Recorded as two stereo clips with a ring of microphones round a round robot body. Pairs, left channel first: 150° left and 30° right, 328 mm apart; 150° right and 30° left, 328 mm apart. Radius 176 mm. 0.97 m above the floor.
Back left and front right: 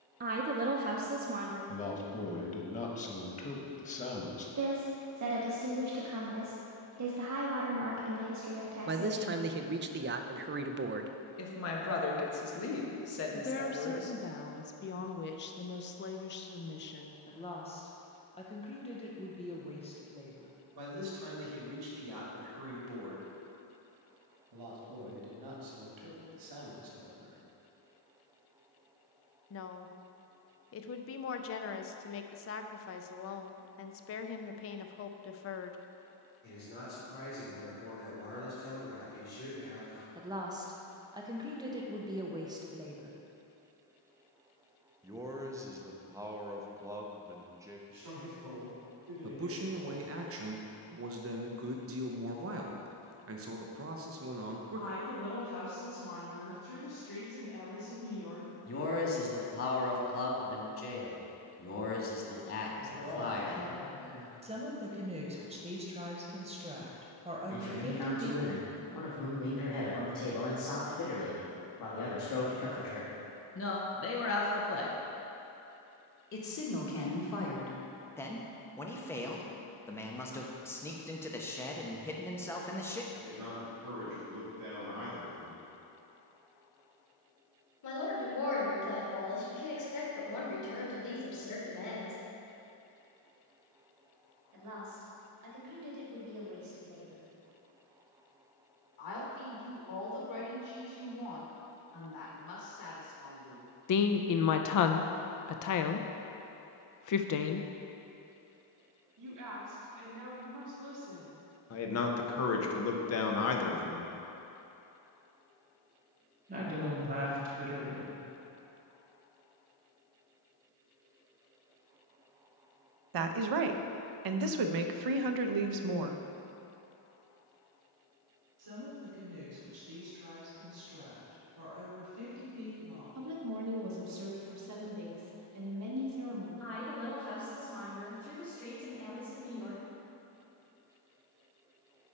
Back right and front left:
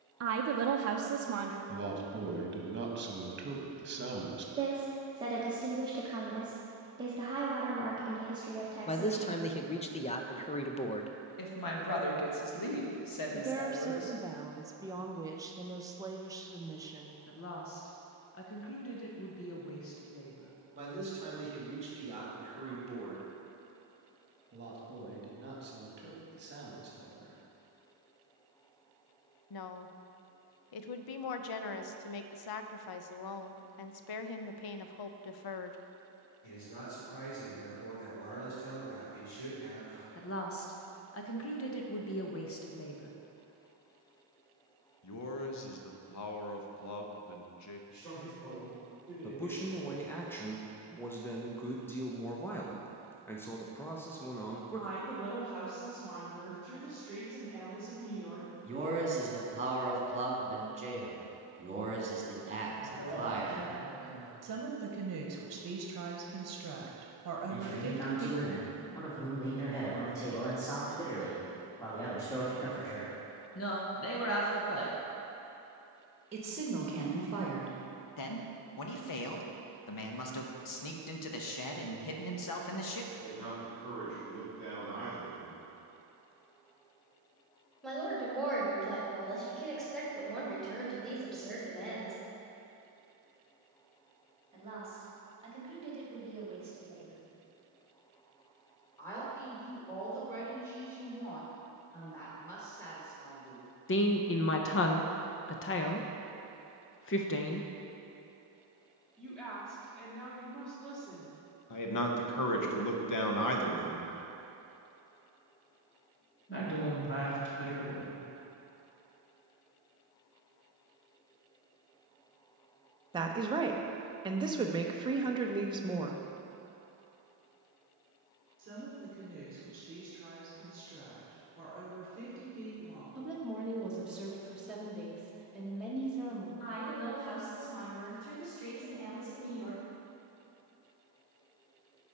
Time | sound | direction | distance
0.2 | a woman speaking | 20° left | 0.6 m
1.7 | a man speaking | 85° left | 1.2 m
4.6 | a woman speaking | 45° right | 1.0 m
8.9 | a man speaking | 80° right | 0.5 m
11.4 | a woman speaking | 165° right | 1.3 m
13.3 | a woman speaking | 105° left | 0.6 m
17.3 | a woman speaking | 145° right | 0.9 m
20.8 | a man speaking | 40° right | 2.5 m
24.5 | a man speaking | 25° right | 1.8 m
29.5 | a woman speaking | 160° right | 0.6 m
36.4 | a man speaking | 155° right | 3 m
40.1 | a woman speaking | 105° right | 0.8 m
45.0 | a man speaking | 110° right | 0.7 m
47.9 | a man speaking | 60° right | 3 m
49.2 | a man speaking | 70° right | 0.7 m
54.8 | a woman speaking | 125° left | 1.6 m
58.7 | a man speaking | 100° left | 1.6 m
62.8 | a man speaking | 170° right | 1.8 m
64.4 | a woman speaking | 40° left | 1.0 m
67.5 | a man speaking | 130° left | 1.5 m
73.5 | a man speaking | 175° right | 1.0 m
76.3 | a woman speaking | 100° left | 1.1 m
78.2 | a man speaking | 130° right | 1.0 m
83.1 | a man speaking | 65° right | 3 m
87.8 | a woman speaking | 120° left | 2 m
94.5 | a woman speaking | 40° right | 2.5 m
99.0 | a woman speaking | 130° left | 2.5 m
103.9 | a woman speaking | 165° left | 0.5 m
109.2 | a woman speaking | 60° right | 2 m
111.7 | a man speaking | 170° right | 1.0 m
116.5 | a woman speaking | 95° right | 2 m
123.1 | a woman speaking | 45° right | 0.7 m
128.6 | a woman speaking | 35° right | 3 m
133.2 | a woman speaking | 55° right | 1.6 m
136.6 | a woman speaking | 125° right | 1.9 m